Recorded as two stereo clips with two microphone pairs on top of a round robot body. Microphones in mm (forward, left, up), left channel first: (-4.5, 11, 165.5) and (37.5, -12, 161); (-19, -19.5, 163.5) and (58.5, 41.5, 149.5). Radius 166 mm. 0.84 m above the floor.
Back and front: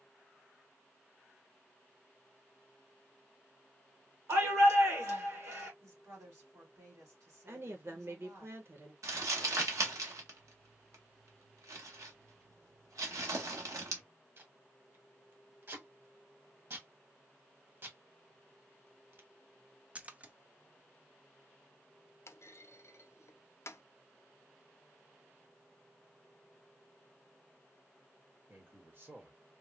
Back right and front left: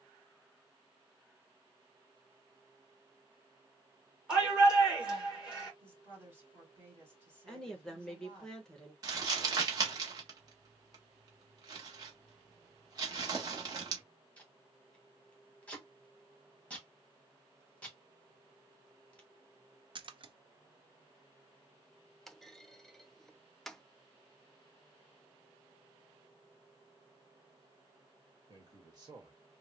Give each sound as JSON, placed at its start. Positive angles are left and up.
{"t": 4.3, "sound": "a shout", "azimuth_deg": -40, "distance_m": 2.5}
{"t": 5.8, "sound": "a woman speaking", "azimuth_deg": -30, "distance_m": 2.5}
{"t": 7.5, "sound": "a woman speaking", "azimuth_deg": -55, "distance_m": 1.2}
{"t": 9.0, "sound": "crumpling", "azimuth_deg": -15, "distance_m": 1.0}
{"t": 14.4, "sound": "tape being pulled", "azimuth_deg": -65, "distance_m": 1.6}
{"t": 19.9, "sound": "a splash", "azimuth_deg": 25, "distance_m": 0.7}
{"t": 22.3, "sound": "a clunk", "azimuth_deg": 125, "distance_m": 0.6}
{"t": 28.5, "sound": "a man speaking", "azimuth_deg": 5, "distance_m": 1.3}